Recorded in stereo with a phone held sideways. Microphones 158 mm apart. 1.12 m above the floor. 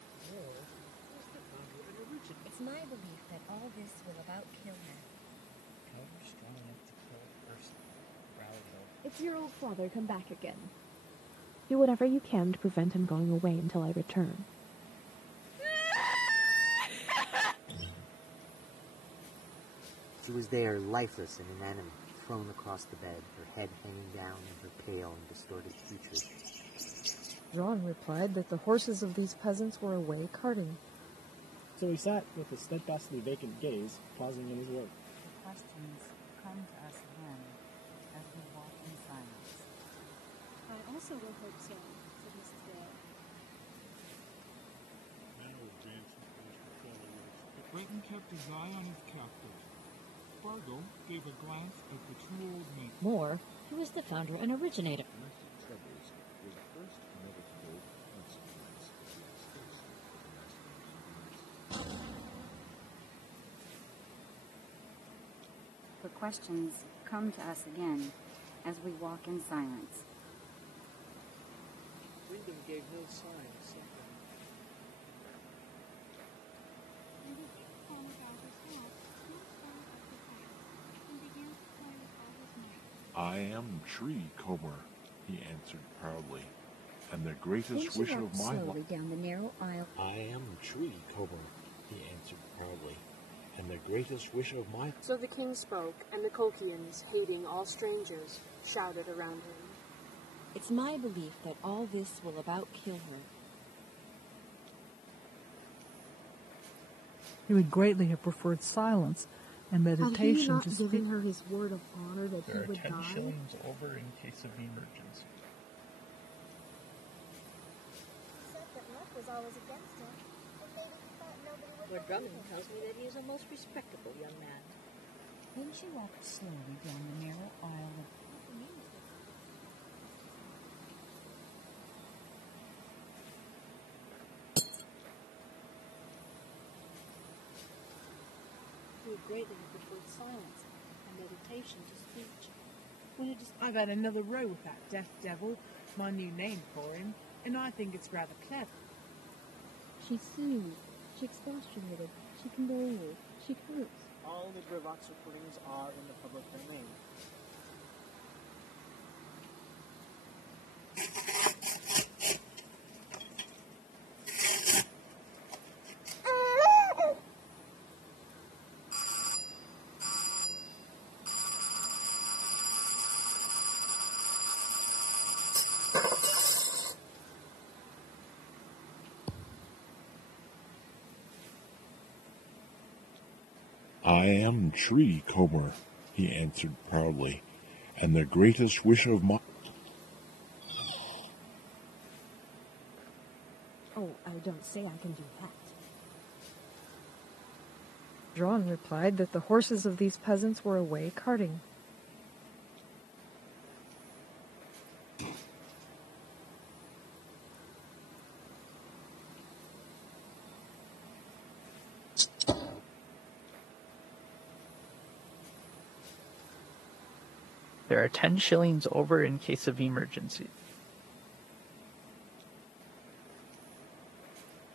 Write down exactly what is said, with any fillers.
It's my belief that all this will about kill her. However strong enough to kill a person. It's your old father come back again. Do whatever you can to prevent him going away until I return. She was there, lifeless and inanimate, thrown across the bed, her head hanging down and her pale and distorted features. Jean replied that the horses of these peasants were away carting. So he sat with a steadfastly vacant gaze, pausing in his work. The questions come to us again as we walk in silence. I also will hope so, said Missus Dale. Now James Clayton kept his eye on his captive. Fargo gave a glance at the two old men. Moore, who was the founder and originator. Matthew Trevor's was first medical consequence of the extinction of the The questions come to us again as we walk in silence. Freedom gave no sign of suffering. I am Tree Comer, he answered proudly, and the greatest wish of my life. Down the narrow aisle. I am Tree Comer, he answered proudly, and the greatest wish of my. So the king spoke, and the Colchians, hating all strangers, shouted around him. It's my belief that all this will about kill her. He would greatly have preferred silence and meditation to speak. Giving her his word of honor that there he would die. There are ten shillings over in case of emergency. He said that luck was always against him, but maybe he thought nobody would. Lord Drummond tells me that he is a most respectable young man. Then she walked slowly down the narrow aisle of. Greatly preferred silence and meditation to speech. Well, you just, I've had another row with that deaf devil, my new name for him, and I think it's rather clever. She soothed, she expostulated, she condoled, she coaxed. All the Gravox recordings are in the public domain. I am Tree Comer, he answered proudly, and the greatest wish of my... Oh, I don't say I can do that. Jean replied that the horses of these peasants were away carting. There are ten shillings over in case of emergency.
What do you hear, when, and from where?
0.2 s a woman speaking: 85° right; by 2.4 s 75° right (ahead or behind)
2.5 s a woman speaking: 85° right
5.7 s a man speaking: 70° left (ahead or behind)
9.0 s a woman speaking: 50° right (ahead or behind)
11.7 s a woman speaking: 10° left (ahead or behind)
15.6 s crying: 5° left (ahead or behind)
17.7 s a guitar: 30° left (ahead or behind)
20.2 s a man speaking: 20° right (ahead or behind)
25.7 s a bird: 75° left (ahead or behind)
27.5 s a woman speaking: 25° right (ahead or behind)
31.8 s a man speaking: 60° left (ahead or behind)
35.2 s a woman speaking: 15° right (ahead or behind)
40.7 s a woman speaking: 45° right (ahead or behind)
45.3 s a man speaking: 65° right (ahead or behind)
47.7 s a man speaking: 45° right (ahead or behind)
53.0 s a woman speaking: 40° right (ahead or behind)
55.1 s a man speaking: 30° left (ahead or behind)
61.7 s an explosion: 30° right (ahead or behind)
66.0 s a woman speaking: 10° right (ahead or behind)
72.3 s a man speaking: 80° right
77.2 s a woman speaking: 55° left (ahead or behind)
83.1 s a man speaking: 5° right (ahead or behind)
87.7 s a woman speaking: 75° right (ahead or behind)
90.0 s a man speaking: 60° left (ahead or behind)
95.0 s a woman speaking: 20° right (ahead or behind)
100.5 s a woman speaking: 35° right (ahead or behind)
107.5 s a woman speaking: 10° left (ahead or behind)
110.0 s a woman speaking: 25° left (ahead or behind)
112.5 s a man speaking: 70° left (ahead or behind)
118.4 s a woman speaking: 20° right (ahead or behind)
121.9 s a woman speaking: 80° left
125.5 s a woman speaking: 55° left (ahead or behind)
128.2 s a woman speaking: 35° left (ahead or behind)
134.6 s breaking glass: 65° right (ahead or behind)
139.0 s a woman speaking: 50° left (ahead or behind)
143.6 s a woman speaking: 60° left (ahead or behind)
150.0 s a woman speaking: 75° right (ahead or behind)
154.2 s a man speaking: 30° right (ahead or behind)
161.0 s tearing paper: 60° left (ahead or behind)
166.2 s a baby crying: 25° right (ahead or behind)
168.9 s a doorbell: 55° left (ahead or behind)
175.5 s a clunk: 25° right (ahead or behind)
179.3 s a thud: 10° left (ahead or behind)
184.0 s a man speaking: 55° left (ahead or behind)
189.5 s a squeak: 50° left (ahead or behind)
193.9 s a woman speaking: 30° left (ahead or behind)
198.4 s a woman speaking: 10° left (ahead or behind)
205.2 s a gunshot: 55° left (ahead or behind)
212.2 s a gunshot: 25° left (ahead or behind)
217.9 s a man speaking: 5° right (ahead or behind)